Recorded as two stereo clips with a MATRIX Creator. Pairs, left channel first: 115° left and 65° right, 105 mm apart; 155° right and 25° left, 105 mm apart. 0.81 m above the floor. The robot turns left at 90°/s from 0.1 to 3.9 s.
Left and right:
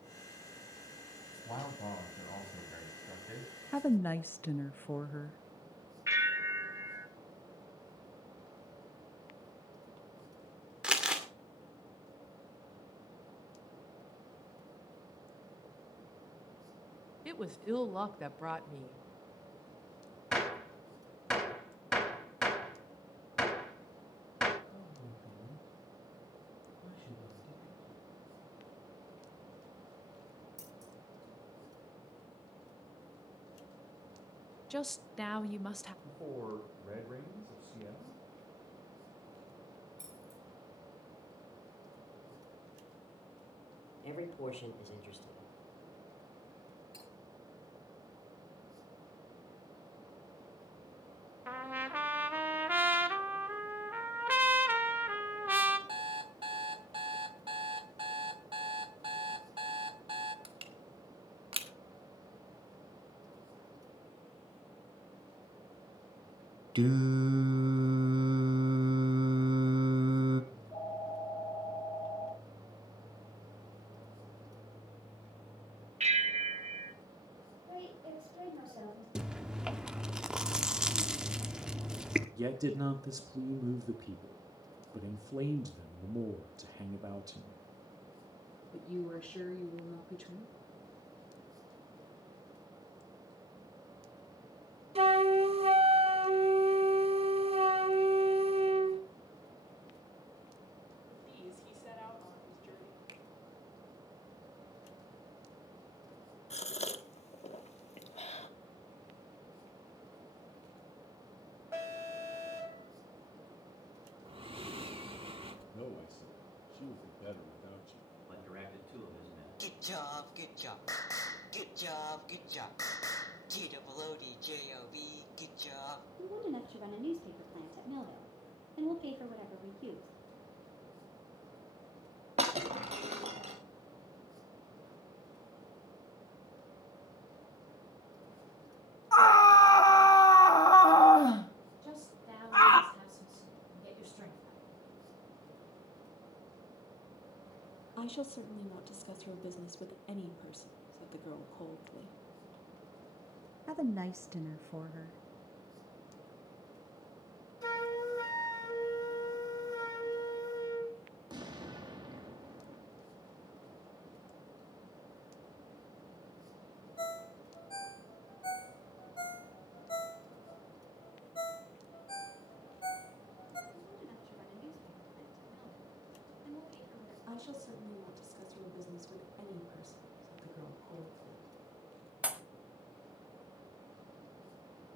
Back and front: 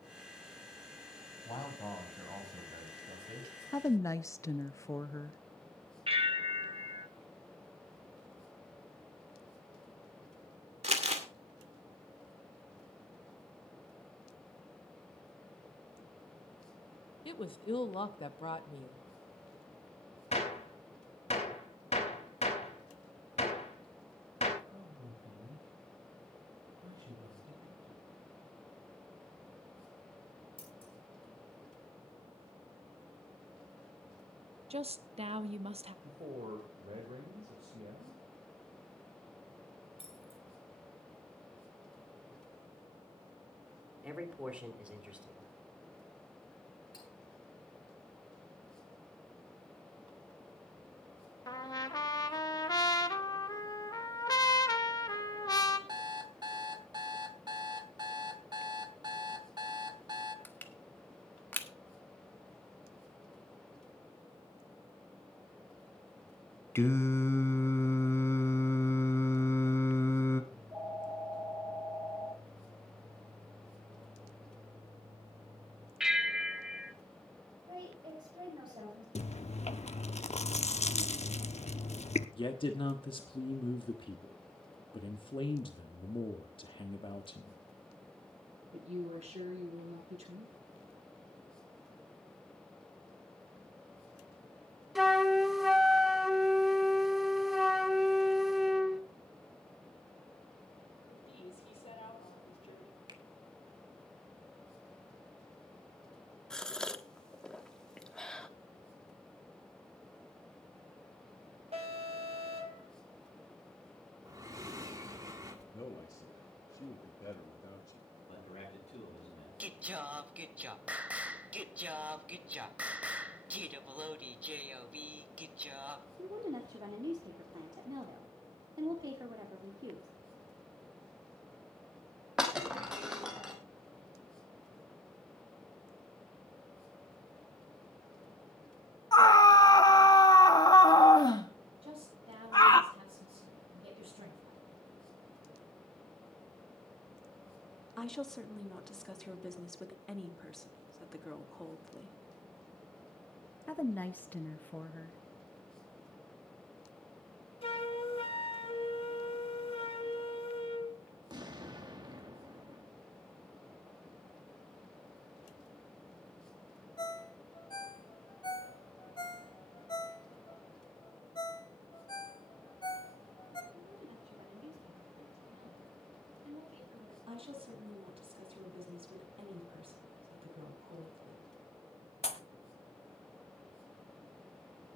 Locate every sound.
1.4 s a man speaking: 170° left, 5 m; by 3.5 s 15° right, 5 m
3.7 s a woman speaking: 175° right, 0.6 m; by 5.4 s 165° left, 0.6 m
6.1 s a bell: 5° right, 1.0 m
10.8 s crumpling: 15° left, 2 m
17.2 s a woman speaking: 150° right, 0.9 m
20.3 s a gunshot: 160° right, 4 m
24.6 s a man speaking: 75° left, 4.5 m
30.6 s scissors: 125° right, 5 m
34.7 s a woman speaking: 25° left, 0.7 m
36.0 s a man speaking: 5° left, 2.5 m
40.0 s keys jangling: 10° right, 2.5 m
44.0 s a man speaking: 100° left, 2.5 m
46.9 s cutlery clinking: 110° right, 9.5 m
51.5 s a trumpet: 135° right, 1.1 m
55.9 s an alarm clock: 30° right, 0.9 m
60.5 s crushing: 90° right, 1.3 m
66.8 s singing: 95° right, 1.1 m
70.5 s a phone ringing: 15° left, 9.5 m
76.0 s a bell: 65° right, 0.8 m
77.7 s a woman speaking: 20° right, 4 m
79.2 s chewing: 150° right, 0.8 m
82.4 s a man speaking: 125° right, 1.2 m
88.7 s a woman speaking: 30° left, 8 m
95.0 s a flute: 65° right, 0.5 m
101.1 s a woman speaking: 160° right, 3 m
103.1 s a finger snap: 20° right, 1.4 m
106.5 s a gasp: 115° left, 1.0 m
111.7 s an alarm: straight ahead, 6.5 m
114.2 s breathing: 35° right, 1.7 m
115.7 s a man speaking: 155° left, 1.5 m
118.3 s a man speaking: 145° right, 7 m
119.6 s singing: 85° left, 0.6 m
126.2 s a woman speaking: 30° right, 1.5 m
132.4 s breaking glass: 65° right, 2.5 m
139.1 s a scream: 160° left, 1.3 m
141.8 s a woman speaking: straight ahead, 5.5 m
148.0 s a woman speaking: 115° left, 1.7 m
153.7 s a woman speaking: 105° right, 1.0 m
157.6 s a flute: 170° left, 1.0 m
161.3 s an explosion: 25° right, 1.3 m
167.0 s a ringtone: 155° left, 2 m
173.7 s a woman speaking: 20° left, 6 m
177.3 s a woman speaking: 10° right, 4.5 m
182.2 s a pop: 145° right, 1.1 m